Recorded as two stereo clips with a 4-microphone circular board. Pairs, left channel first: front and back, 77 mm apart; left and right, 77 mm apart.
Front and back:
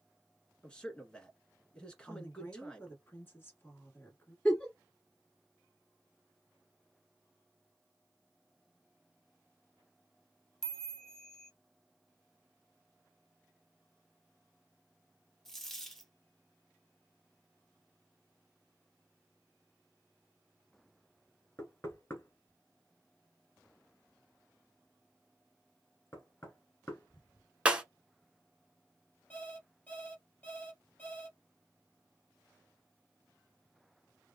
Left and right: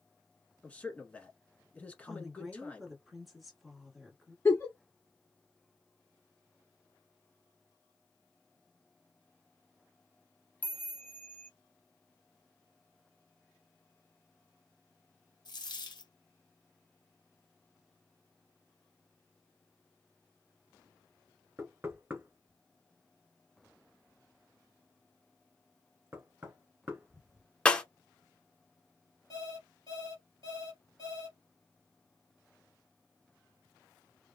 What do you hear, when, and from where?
0.6 s a man speaking: 55° left, 1.1 m
2.1 s a woman speaking: straight ahead, 1.5 m
4.5 s a giggle: 65° left, 1.4 m
10.6 s a chime: 70° left, 0.6 m
15.4 s a dropped coin: 85° left, 1.1 m
21.6 s knocking: 40° right, 1.8 m
27.6 s breaking glass: 135° left, 0.8 m
29.3 s an alarm clock: 65° left, 1.6 m